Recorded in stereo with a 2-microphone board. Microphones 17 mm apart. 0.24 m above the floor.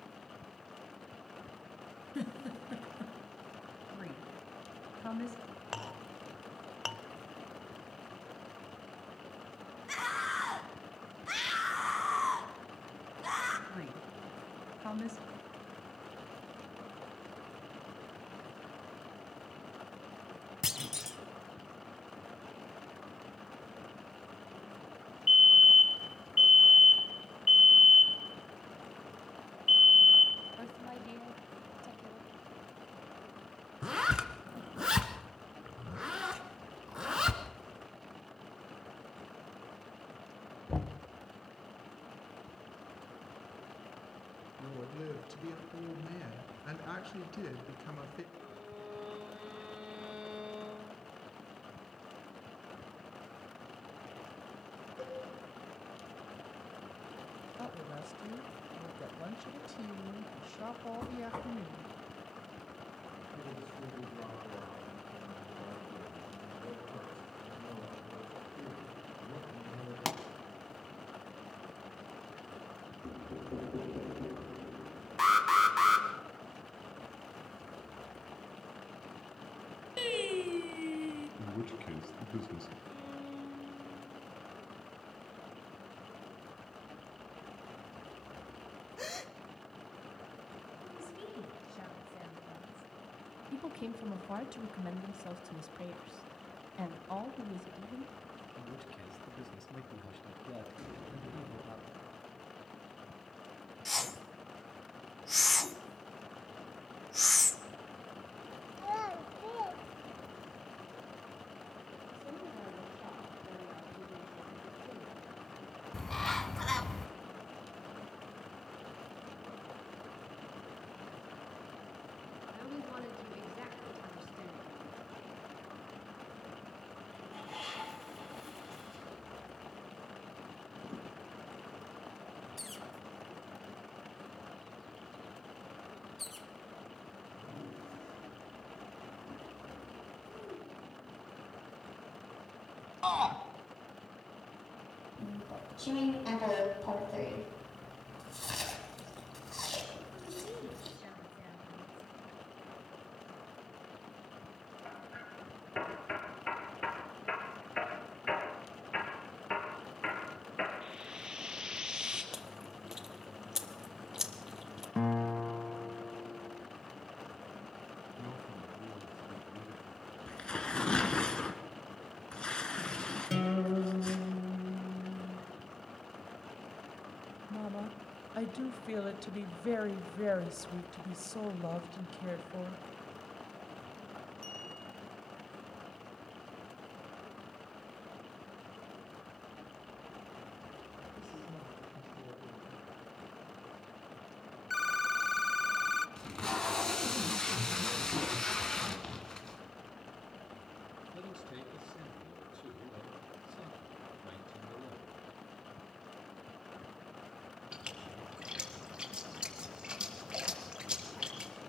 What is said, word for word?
Three. Thomas. Three. Thomas. Lived to be an old man and actually did become a fit. Out the rescue, we'll get lunch at a tea room, shop all the afternoon. In which case, the business. It's me, shouted Santa Claus. People came from afar to recommend themselves to his prayers, and all who visited him. In which case, the business might be hushed up yet, and evil up. Chewing envelope part three. I do feel it to be very, very sweet to be so loved and cared for. Let us take a sample or two of Summer nineteen eleven.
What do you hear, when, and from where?
2.1 s a giggle: 25° right (ahead or behind), 3 m
3.9 s a woman speaking: 30° left (ahead or behind), 1.7 m
5.7 s a clink: 20° right (ahead or behind), 0.5 m
9.9 s a scream: 10° right (ahead or behind), 2 m
13.7 s a woman speaking: 25° right (ahead or behind), 1.6 m
20.6 s a clunk: 30° right (ahead or behind), 0.8 m
25.3 s a fire alarm: 25° right (ahead or behind), 2.5 m
30.6 s a woman speaking: 30° left (ahead or behind), 1.3 m
33.8 s a zipper: 40° right (ahead or behind), 1.8 m
40.7 s knocking: 30° left (ahead or behind), 0.7 m
44.6 s a woman speaking: 20° left (ahead or behind), 2.5 m
48.3 s a violin: 75° right (ahead or behind), 5 m
55.0 s a cowbell: 10° right (ahead or behind), 6.5 m
57.6 s a woman speaking: 20° right (ahead or behind), 0.9 m
61.0 s knocking: 15° right (ahead or behind), 1.8 m
63.4 s a man speaking: 60° left (ahead or behind), 8 m
70.0 s a pop: centre (ahead or behind), 1.7 m
73.0 s knocking: 75° left (ahead or behind), 4.5 m
75.2 s an alarm: 10° right (ahead or behind), 2.5 m
80.0 s singing: 35° right (ahead or behind), 1.6 m
81.4 s a man speaking: 50° left (ahead or behind), 2 m
82.8 s a violin: centre (ahead or behind), 2.5 m
89.0 s a gasp: 15° left (ahead or behind), 0.7 m
90.8 s a woman speaking: 25° left (ahead or behind), 1.7 m
93.5 s a woman speaking: 45° right (ahead or behind), 1.3 m
98.6 s a man speaking: 20° left (ahead or behind), 1.9 m
100.8 s an explosion: 40° right (ahead or behind), 2.5 m
103.8 s a whoosh: centre (ahead or behind), 0.6 m
108.8 s a child speaking: 35° right (ahead or behind), 0.6 m
112.1 s a woman speaking: 25° right (ahead or behind), 7.5 m
115.9 s a bird: 15° left (ahead or behind), 0.8 m
122.5 s a woman speaking: 60° right (ahead or behind), 3 m
127.1 s a bird: 5° left (ahead or behind), 8.5 m
130.8 s footsteps: 35° right (ahead or behind), 3.5 m
132.6 s a bird: 5° left (ahead or behind), 1.1 m
137.2 s a toilet flushing: 70° left (ahead or behind), 8.5 m
140.3 s a child speaking: 85° left, 7.5 m
143.0 s a shout: 55° right (ahead or behind), 1.9 m
145.2 s chewing: 10° left (ahead or behind), 4 m
150.1 s a woman speaking: 75° right (ahead or behind), 4.5 m
154.8 s hammering: 60° left (ahead or behind), 4 m
160.8 s frying: 45° right (ahead or behind), 2.5 m
162.3 s chewing: 30° right (ahead or behind), 1.5 m
165.0 s a guitar: centre (ahead or behind), 0.7 m
168.2 s a man speaking: 35° right (ahead or behind), 2 m
170.3 s tearing paper: 60° left (ahead or behind), 1.8 m
173.3 s a guitar: 15° left (ahead or behind), 4 m
177.5 s a woman speaking: 10° left (ahead or behind), 1.0 m
184.4 s a clink: 60° left (ahead or behind), 5 m
191.1 s a woman speaking: 25° right (ahead or behind), 6.5 m
194.7 s a phone ringing: 5° right (ahead or behind), 0.6 m
196.2 s tape being pulled: 40° left (ahead or behind), 2.5 m
201.1 s a man speaking: 65° right (ahead or behind), 3.5 m
207.7 s a splash: 65° right (ahead or behind), 3 m